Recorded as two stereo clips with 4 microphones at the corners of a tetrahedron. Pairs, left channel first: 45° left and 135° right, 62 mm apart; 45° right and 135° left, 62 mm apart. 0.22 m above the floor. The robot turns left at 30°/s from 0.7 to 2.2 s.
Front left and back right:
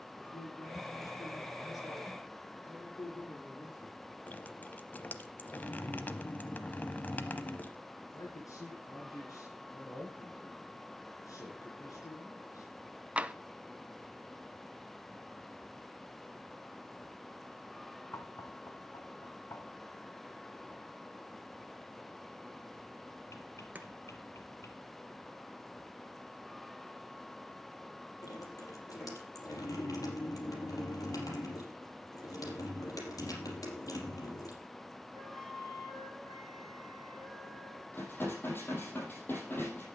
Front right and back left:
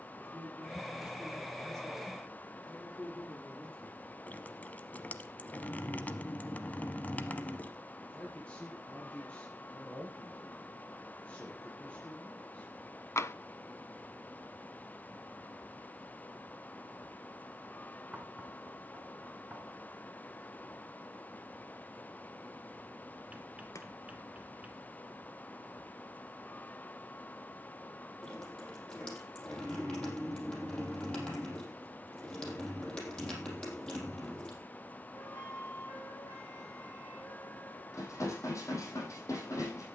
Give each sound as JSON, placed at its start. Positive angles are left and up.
{"t": 0.2, "sound": "a man speaking", "azimuth_deg": 65, "distance_m": 6.0}
{"t": 4.3, "sound": "dripping", "azimuth_deg": 0, "distance_m": 0.9}
{"t": 8.0, "sound": "a man speaking", "azimuth_deg": 25, "distance_m": 4.0}
{"t": 13.2, "sound": "tapping", "azimuth_deg": -70, "distance_m": 0.5}
{"t": 18.1, "sound": "knocking", "azimuth_deg": 70, "distance_m": 1.4}
{"t": 23.8, "sound": "chopping", "azimuth_deg": -75, "distance_m": 1.2}
{"t": 28.2, "sound": "dripping", "azimuth_deg": 30, "distance_m": 4.5}
{"t": 35.1, "sound": "a flute", "azimuth_deg": -45, "distance_m": 6.5}
{"t": 37.9, "sound": "dishes clattering", "azimuth_deg": -10, "distance_m": 4.5}